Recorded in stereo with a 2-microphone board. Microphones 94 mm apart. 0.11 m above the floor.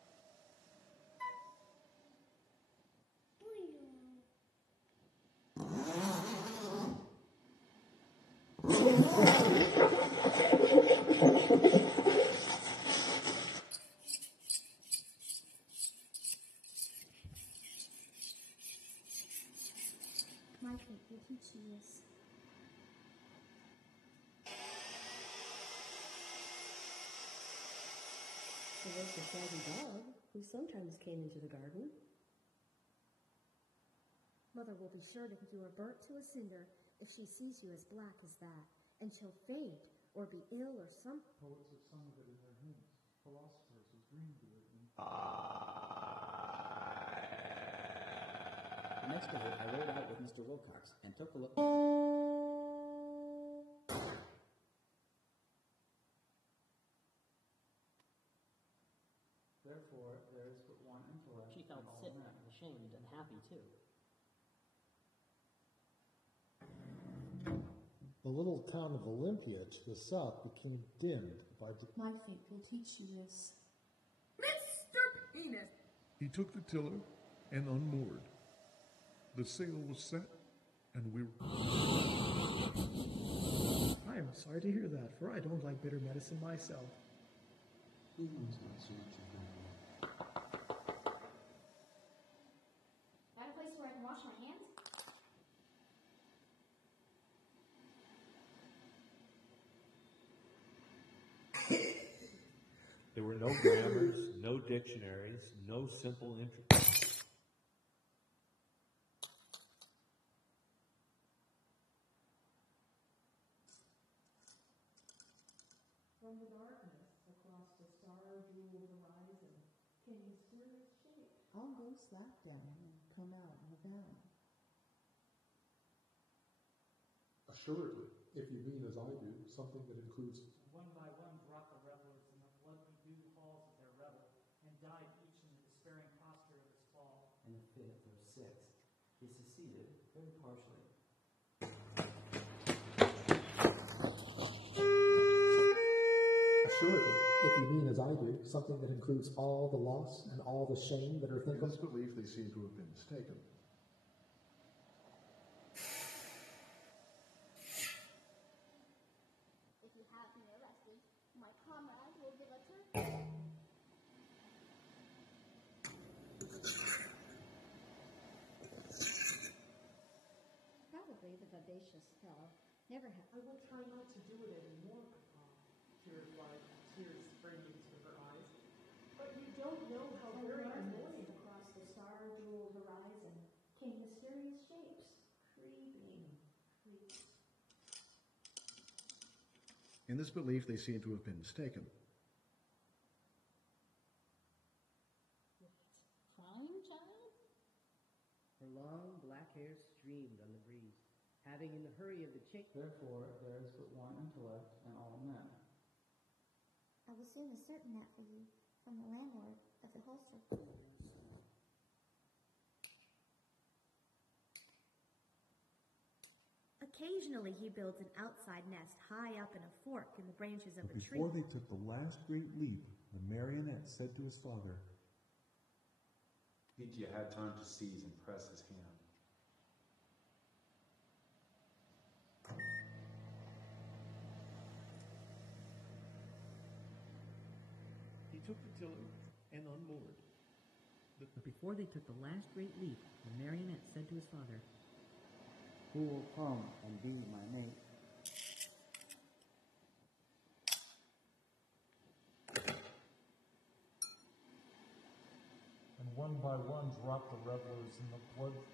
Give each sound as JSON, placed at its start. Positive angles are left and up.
{"t": 1.2, "sound": "a flute", "side_deg": -5, "distance_m": 0.6}
{"t": 3.4, "sound": "a child speaking", "side_deg": 10, "distance_m": 2.5}
{"t": 5.6, "sound": "a zipper", "side_deg": -10, "distance_m": 3.5}
{"t": 8.7, "sound": "dishes clattering", "side_deg": 45, "distance_m": 1.4}
{"t": 13.7, "sound": "scissors", "side_deg": -15, "distance_m": 0.6}
{"t": 20.6, "sound": "a woman speaking", "side_deg": -40, "distance_m": 1.4}
{"t": 24.5, "sound": "sawing", "side_deg": 5, "distance_m": 3.0}
{"t": 28.8, "sound": "a woman speaking", "side_deg": -25, "distance_m": 2.0}
{"t": 34.5, "sound": "a woman speaking", "side_deg": -40, "distance_m": 1.5}
{"t": 41.4, "sound": "a man speaking", "side_deg": -60, "distance_m": 4.5}
{"t": 45.0, "sound": "a rattle", "side_deg": -35, "distance_m": 9.0}
{"t": 49.0, "sound": "a man speaking", "side_deg": 55, "distance_m": 2.5}
{"t": 51.6, "sound": "a guitar", "side_deg": -85, "distance_m": 4.5}
{"t": 53.9, "sound": "a gunshot", "side_deg": -45, "distance_m": 2.0}
{"t": 59.6, "sound": "a man speaking", "side_deg": -55, "distance_m": 6.0}
{"t": 61.5, "sound": "a man speaking", "side_deg": 10, "distance_m": 3.5}
{"t": 66.6, "sound": "a sliding door", "side_deg": 20, "distance_m": 1.6}
{"t": 68.2, "sound": "a man speaking", "side_deg": 50, "distance_m": 2.0}
{"t": 72.0, "sound": "a woman speaking", "side_deg": -45, "distance_m": 2.5}
{"t": 74.4, "sound": "a shout", "side_deg": 25, "distance_m": 1.3}
{"t": 76.2, "sound": "a man speaking", "side_deg": 0, "distance_m": 1.3}
{"t": 81.4, "sound": "breathing", "side_deg": 70, "distance_m": 1.3}
{"t": 84.0, "sound": "a man speaking", "side_deg": -10, "distance_m": 2.0}
{"t": 88.2, "sound": "a man speaking", "side_deg": 70, "distance_m": 5.0}
{"t": 90.0, "sound": "knocking", "side_deg": 65, "distance_m": 2.0}
{"t": 93.4, "sound": "a woman speaking", "side_deg": -55, "distance_m": 8.0}
{"t": 94.8, "sound": "a pop", "side_deg": 30, "distance_m": 2.5}
{"t": 101.5, "sound": "a gasp", "side_deg": 35, "distance_m": 2.5}
{"t": 103.2, "sound": "a man speaking", "side_deg": 25, "distance_m": 2.5}
{"t": 106.7, "sound": "breaking glass", "side_deg": 10, "distance_m": 0.5}
{"t": 109.2, "sound": "a splash", "side_deg": 50, "distance_m": 1.2}
{"t": 113.7, "sound": "tapping", "side_deg": 30, "distance_m": 3.0}
{"t": 116.2, "sound": "a woman speaking", "side_deg": -80, "distance_m": 8.0}
{"t": 121.5, "sound": "a woman speaking", "side_deg": 45, "distance_m": 2.5}
{"t": 127.5, "sound": "a man speaking", "side_deg": -70, "distance_m": 4.0}
{"t": 130.6, "sound": "a man speaking", "side_deg": -65, "distance_m": 8.5}
{"t": 137.4, "sound": "a man speaking", "side_deg": -35, "distance_m": 9.5}
{"t": 141.6, "sound": "running footsteps", "side_deg": 25, "distance_m": 1.7}
{"t": 144.8, "sound": "a violin", "side_deg": 35, "distance_m": 0.9}
{"t": 146.6, "sound": "a man speaking", "side_deg": 40, "distance_m": 3.0}
{"t": 151.5, "sound": "a man speaking", "side_deg": 10, "distance_m": 4.5}
{"t": 155.8, "sound": "a whoosh", "side_deg": 5, "distance_m": 2.5}
{"t": 159.8, "sound": "a woman speaking", "side_deg": 35, "distance_m": 2.0}
{"t": 162.9, "sound": "a clunk", "side_deg": -20, "distance_m": 5.5}
{"t": 165.8, "sound": "cutlery clinking", "side_deg": -40, "distance_m": 1.0}
{"t": 170.9, "sound": "a woman speaking", "side_deg": -5, "distance_m": 2.0}
{"t": 173.3, "sound": "a woman speaking", "side_deg": -50, "distance_m": 7.0}
{"t": 180.3, "sound": "a woman speaking", "side_deg": -50, "distance_m": 9.5}
{"t": 187.1, "sound": "tapping", "side_deg": -5, "distance_m": 3.0}
{"t": 190.1, "sound": "a man speaking", "side_deg": -10, "distance_m": 1.5}
{"t": 195.6, "sound": "a woman speaking", "side_deg": 55, "distance_m": 2.5}
{"t": 198.6, "sound": "a man speaking", "side_deg": 15, "distance_m": 1.7}
{"t": 202.7, "sound": "a man speaking", "side_deg": -60, "distance_m": 4.5}
{"t": 207.1, "sound": "a woman speaking", "side_deg": -35, "distance_m": 2.5}
{"t": 210.5, "sound": "a finger snap", "side_deg": 45, "distance_m": 2.0}
{"t": 216.8, "sound": "a woman speaking", "side_deg": -20, "distance_m": 1.6}
{"t": 220.8, "sound": "a man speaking", "side_deg": 40, "distance_m": 2.0}
{"t": 226.8, "sound": "a man speaking", "side_deg": -5, "distance_m": 5.5}
{"t": 232.4, "sound": "a microwave", "side_deg": -30, "distance_m": 1.3}
{"t": 238.3, "sound": "a man speaking", "side_deg": 10, "distance_m": 2.5}
{"t": 241.4, "sound": "a man speaking", "side_deg": -20, "distance_m": 1.1}
{"t": 245.9, "sound": "a man speaking", "side_deg": -40, "distance_m": 2.0}
{"t": 248.2, "sound": "a camera shutter", "side_deg": -5, "distance_m": 1.2}
{"t": 252.5, "sound": "an alarm", "side_deg": -30, "distance_m": 1.8}
{"t": 254.0, "sound": "a clink", "side_deg": 40, "distance_m": 0.9}
{"t": 256.0, "sound": "a man speaking", "side_deg": 45, "distance_m": 3.5}